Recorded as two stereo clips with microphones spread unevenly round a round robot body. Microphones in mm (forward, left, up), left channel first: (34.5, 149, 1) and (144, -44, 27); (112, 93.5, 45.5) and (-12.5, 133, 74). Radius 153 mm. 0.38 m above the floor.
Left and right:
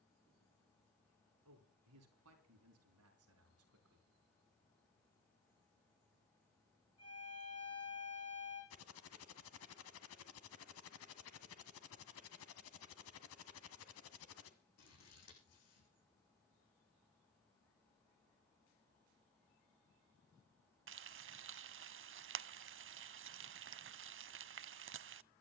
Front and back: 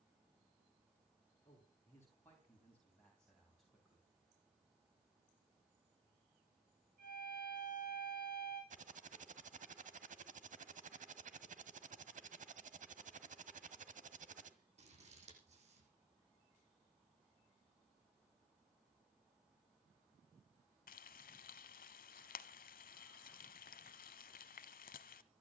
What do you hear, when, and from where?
1.4 s a man speaking: 85° right, 4 m; by 4.1 s 105° right, 4 m
7.0 s a violin: 165° right, 7.5 m
8.7 s typing on a keyboard: 135° left, 1.6 m
14.8 s scissors: 130° left, 9 m
20.9 s frying: 30° right, 0.5 m